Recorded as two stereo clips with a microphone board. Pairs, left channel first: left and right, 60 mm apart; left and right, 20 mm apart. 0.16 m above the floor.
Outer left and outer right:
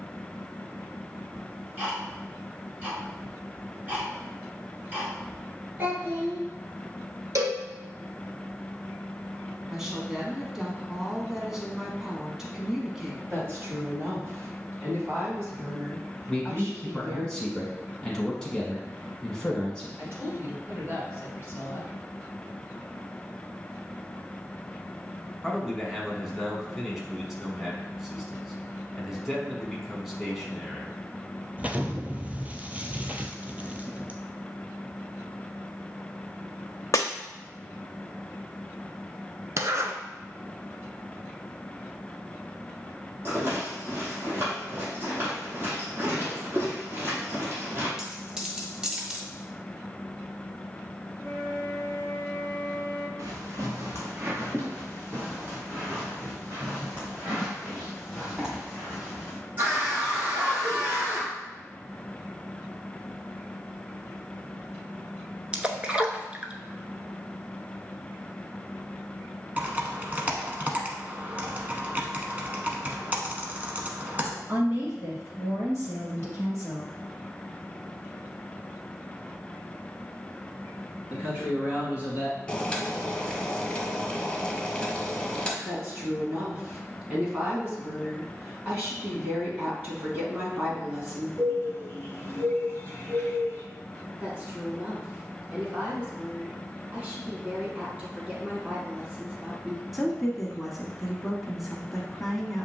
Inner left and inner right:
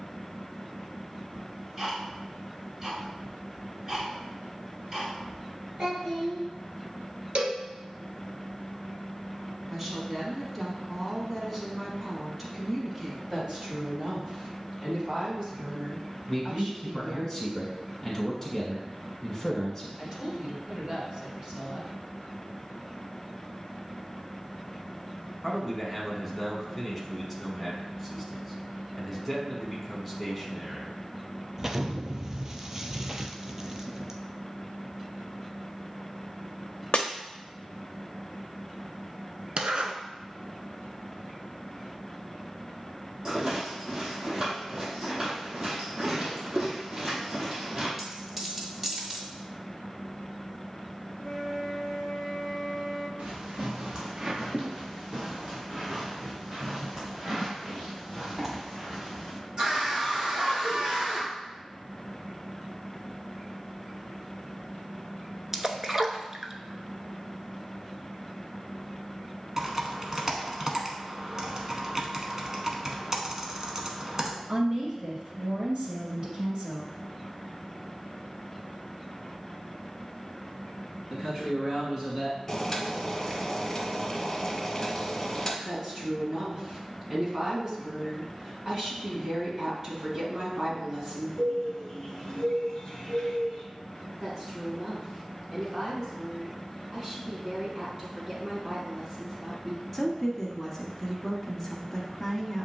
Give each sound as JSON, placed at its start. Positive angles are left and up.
{"t": 1.3, "sound": "ticking", "side_deg": -30, "distance_m": 2.5}
{"t": 5.8, "sound": "a child speaking", "side_deg": -30, "distance_m": 2.0}
{"t": 7.3, "sound": "a cowbell", "side_deg": -60, "distance_m": 1.3}
{"t": 9.7, "sound": "a woman speaking", "side_deg": -10, "distance_m": 1.0}
{"t": 13.3, "sound": "a woman speaking", "side_deg": -40, "distance_m": 2.0}
{"t": 16.3, "sound": "a man speaking", "side_deg": 10, "distance_m": 1.6}
{"t": 20.0, "sound": "a woman speaking", "side_deg": -45, "distance_m": 2.0}
{"t": 25.4, "sound": "a man speaking", "side_deg": -5, "distance_m": 1.2}
{"t": 31.6, "sound": "an explosion", "side_deg": -25, "distance_m": 0.6}
{"t": 36.9, "sound": "breaking glass", "side_deg": 60, "distance_m": 0.8}
{"t": 39.6, "sound": "a zipper", "side_deg": -55, "distance_m": 0.6}
{"t": 43.2, "sound": "a rattle", "side_deg": -40, "distance_m": 2.0}
{"t": 48.0, "sound": "a dropped coin", "side_deg": -15, "distance_m": 1.2}
{"t": 51.2, "sound": "a flute", "side_deg": -10, "distance_m": 1.3}
{"t": 53.2, "sound": "footsteps", "side_deg": -60, "distance_m": 1.5}
{"t": 59.6, "sound": "a scream", "side_deg": -30, "distance_m": 2.5}
{"t": 65.5, "sound": "a splash", "side_deg": -20, "distance_m": 0.5}
{"t": 69.6, "sound": "typing on a keyboard", "side_deg": -25, "distance_m": 0.7}
{"t": 74.5, "sound": "a woman speaking", "side_deg": -50, "distance_m": 2.0}
{"t": 81.1, "sound": "a man speaking", "side_deg": -30, "distance_m": 1.5}
{"t": 82.5, "sound": "boiling", "side_deg": 20, "distance_m": 1.1}
{"t": 85.7, "sound": "a woman speaking", "side_deg": -25, "distance_m": 1.7}
{"t": 91.4, "sound": "a bird", "side_deg": 30, "distance_m": 1.4}
{"t": 94.2, "sound": "a woman speaking", "side_deg": -25, "distance_m": 1.7}
{"t": 99.9, "sound": "a woman speaking", "side_deg": 0, "distance_m": 1.1}